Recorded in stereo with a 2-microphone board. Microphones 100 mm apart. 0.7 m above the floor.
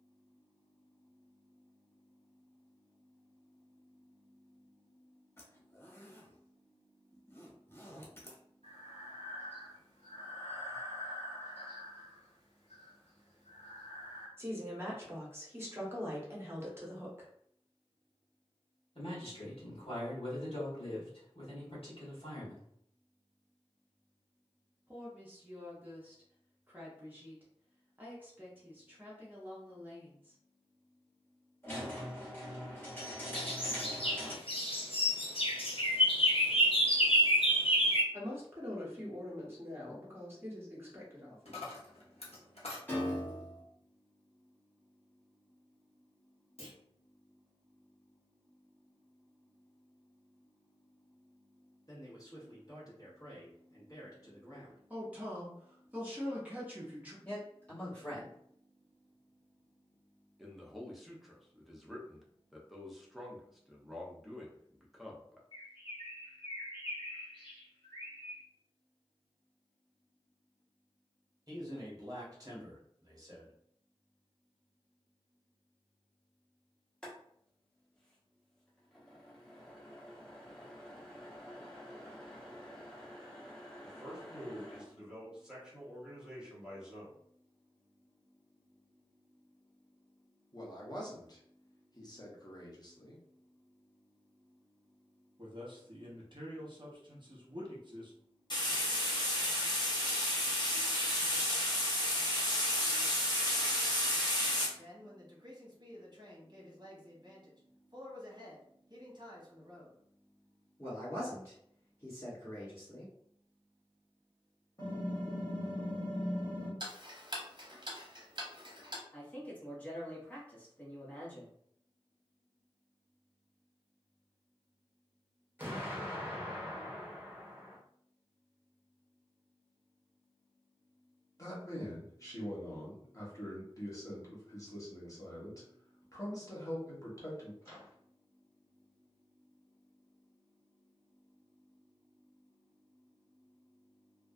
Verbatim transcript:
Seizing a matchbox, he struck a light and held it to the hook. The magistrate inquired whether the dog lived with any particular fireman. Poor Monsieur Auguste, cried Brigitte. I expect he is tramping along the lanes. I must put on a few ornaments now, because it is expected of me. Then they would swiftly dart at their prey and bear it to the ground. Oh, Tom, they'll surely catch you if you try. Yet among friends. In the Holy Sutras, it is written that those strongest in wrongdoing become. He is in a black temper, they said. Develop sectional organization by zone. Well, I wasn't, he said courageously. For thus the immaterial substances would exist. Then, when the decreasing speed of the train gave his legs the advantage, Fuller was ahead, heaving ties from the road. Well, I wasn't, he said courageously. I think it's more generally practiced than you imagine. That man, she went on, after the assent of his listening silence, promised to help and protect him.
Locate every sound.
5.4 s a zipper: 25° left (ahead or behind), 0.7 m
8.6 s breathing: 80° left, 1.2 m
14.4 s a woman speaking: 25° right (ahead or behind), 1.0 m
18.9 s a man speaking: 60° left (ahead or behind), 1.4 m
24.9 s a woman speaking: 15° right (ahead or behind), 0.6 m
31.6 s a squeak: 20° left (ahead or behind), 1.2 m
33.3 s a bird: 60° left (ahead or behind), 0.6 m
38.1 s a woman speaking: 25° right (ahead or behind), 0.9 m
41.5 s a dropped coin: 85° left, 0.9 m
42.9 s a piano: 15° left (ahead or behind), 1.2 m
46.6 s a clunk: 85° left, 1.1 m
51.9 s a man speaking: 35° left (ahead or behind), 1.2 m
54.9 s a man speaking: 15° right (ahead or behind), 0.6 m
57.2 s a man speaking: 15° left (ahead or behind), 1.6 m
60.4 s a man speaking: centre (ahead or behind), 0.6 m
65.5 s a bird: 50° left (ahead or behind), 1.8 m
71.5 s a man speaking: 35° right (ahead or behind), 1.1 m
77.0 s boiling: 5° left (ahead or behind), 0.9 m
83.8 s a man speaking: 10° right (ahead or behind), 1.2 m
90.5 s a man speaking: 40° left (ahead or behind), 0.8 m
95.4 s a man speaking: 50° right (ahead or behind), 0.9 m
98.5 s frying: 45° left (ahead or behind), 1.1 m
104.8 s a man speaking: 45° right (ahead or behind), 0.9 m
110.8 s a man speaking: 25° left (ahead or behind), 1.9 m
114.8 s typing on a keyboard: 35° left (ahead or behind), 1.5 m
116.8 s ticking: 45° right (ahead or behind), 0.6 m
119.1 s a man speaking: 15° left (ahead or behind), 1.3 m
125.6 s an explosion: 20° right (ahead or behind), 0.7 m
131.4 s a man speaking: 30° left (ahead or behind), 1.0 m
137.6 s a microwave: 30° left (ahead or behind), 1.7 m